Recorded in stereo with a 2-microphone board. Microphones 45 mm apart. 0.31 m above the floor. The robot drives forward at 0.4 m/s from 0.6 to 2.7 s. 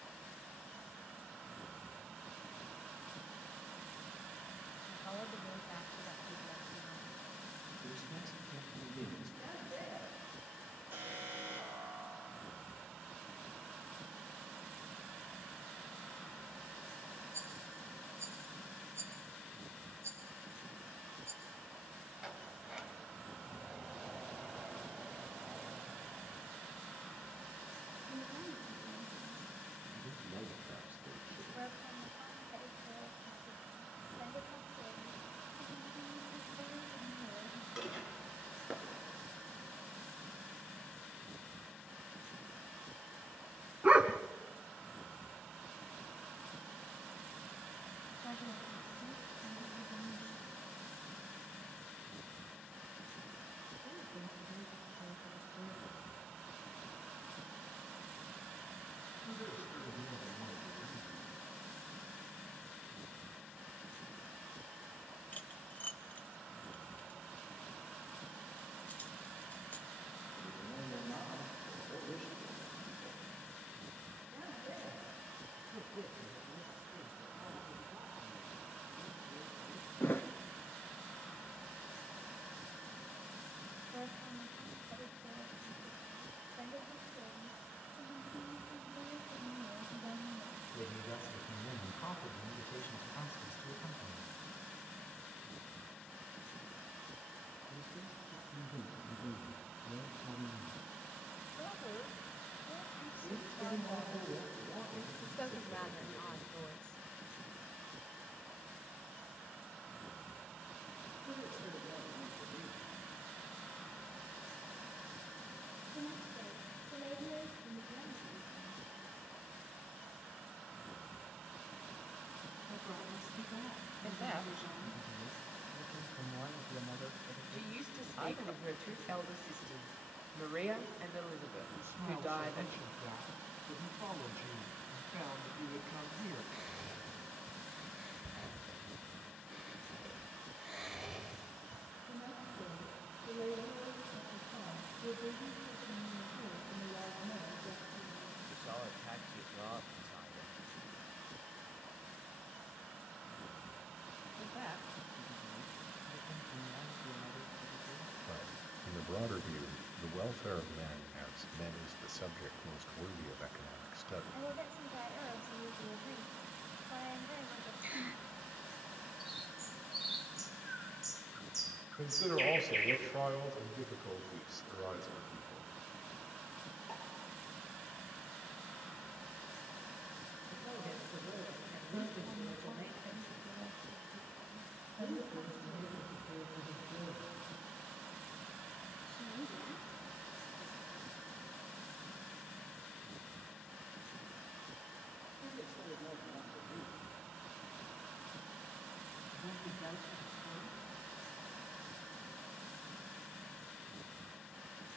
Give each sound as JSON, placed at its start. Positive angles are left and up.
{"t": 4.9, "sound": "a woman speaking", "side_deg": 35, "distance_m": 1.2}
{"t": 7.8, "sound": "a man speaking", "side_deg": 5, "distance_m": 7.0}
{"t": 9.4, "sound": "a man speaking", "side_deg": -35, "distance_m": 7.0}
{"t": 10.9, "sound": "an alarm", "side_deg": -50, "distance_m": 5.0}
{"t": 17.3, "sound": "a rattle", "side_deg": -75, "distance_m": 3.0}
{"t": 22.2, "sound": "a sliding door", "side_deg": -10, "distance_m": 2.0}
{"t": 28.1, "sound": "a woman speaking", "side_deg": -65, "distance_m": 4.0}
{"t": 29.9, "sound": "a man speaking", "side_deg": -35, "distance_m": 4.5}
{"t": 31.5, "sound": "a woman speaking", "side_deg": -50, "distance_m": 1.6}
{"t": 37.8, "sound": "dishes clattering", "side_deg": -15, "distance_m": 3.0}
{"t": 43.8, "sound": "a dog barking", "side_deg": -25, "distance_m": 0.8}
{"t": 48.1, "sound": "a woman speaking", "side_deg": 35, "distance_m": 2.5}
{"t": 53.8, "sound": "a woman speaking", "side_deg": -70, "distance_m": 9.5}
{"t": 59.2, "sound": "a man speaking", "side_deg": 40, "distance_m": 3.5}
{"t": 65.3, "sound": "cutlery clinking", "side_deg": 35, "distance_m": 0.7}
{"t": 70.4, "sound": "a man speaking", "side_deg": 10, "distance_m": 7.0}
{"t": 74.3, "sound": "a man speaking", "side_deg": -65, "distance_m": 3.0}
{"t": 80.0, "sound": "a thud", "side_deg": 55, "distance_m": 0.8}
{"t": 83.9, "sound": "a woman speaking", "side_deg": -40, "distance_m": 1.5}
{"t": 90.7, "sound": "a man speaking", "side_deg": 50, "distance_m": 1.8}
{"t": 97.7, "sound": "a man speaking", "side_deg": -20, "distance_m": 2.5}
{"t": 101.5, "sound": "a woman speaking", "side_deg": 45, "distance_m": 1.2}
{"t": 103.2, "sound": "a man speaking", "side_deg": -35, "distance_m": 7.5}
{"t": 105.2, "sound": "a woman speaking", "side_deg": 20, "distance_m": 0.9}
{"t": 111.2, "sound": "a man speaking", "side_deg": -55, "distance_m": 5.5}
{"t": 115.9, "sound": "a woman speaking", "side_deg": -45, "distance_m": 6.0}
{"t": 117.6, "sound": "a woman speaking", "side_deg": -70, "distance_m": 6.0}
{"t": 122.7, "sound": "a woman speaking", "side_deg": -20, "distance_m": 3.0}
{"t": 124.0, "sound": "a man speaking", "side_deg": -10, "distance_m": 1.5}
{"t": 127.5, "sound": "a woman speaking", "side_deg": -20, "distance_m": 1.2}
{"t": 131.8, "sound": "a man speaking", "side_deg": -65, "distance_m": 3.0}
{"t": 136.5, "sound": "whispering", "side_deg": -10, "distance_m": 0.9}
{"t": 142.1, "sound": "a woman speaking", "side_deg": -50, "distance_m": 4.0}
{"t": 148.5, "sound": "a man speaking", "side_deg": -30, "distance_m": 1.1}
{"t": 154.4, "sound": "a man speaking", "side_deg": -25, "distance_m": 2.0}
{"t": 158.3, "sound": "a man speaking", "side_deg": -5, "distance_m": 1.1}
{"t": 164.3, "sound": "a woman speaking", "side_deg": -45, "distance_m": 1.4}
{"t": 167.8, "sound": "a gasp", "side_deg": -35, "distance_m": 1.0}
{"t": 169.2, "sound": "a bird", "side_deg": -5, "distance_m": 1.7}
{"t": 172.0, "sound": "a man speaking", "side_deg": -5, "distance_m": 2.0}
{"t": 176.9, "sound": "a pop", "side_deg": 10, "distance_m": 5.5}
{"t": 180.5, "sound": "a man speaking", "side_deg": -55, "distance_m": 5.5}
{"t": 181.9, "sound": "a woman speaking", "side_deg": -45, "distance_m": 2.5}
{"t": 185.0, "sound": "a woman speaking", "side_deg": -45, "distance_m": 6.0}
{"t": 189.1, "sound": "a woman speaking", "side_deg": 15, "distance_m": 2.5}
{"t": 195.4, "sound": "a man speaking", "side_deg": -10, "distance_m": 7.0}
{"t": 199.3, "sound": "a woman speaking", "side_deg": 50, "distance_m": 2.0}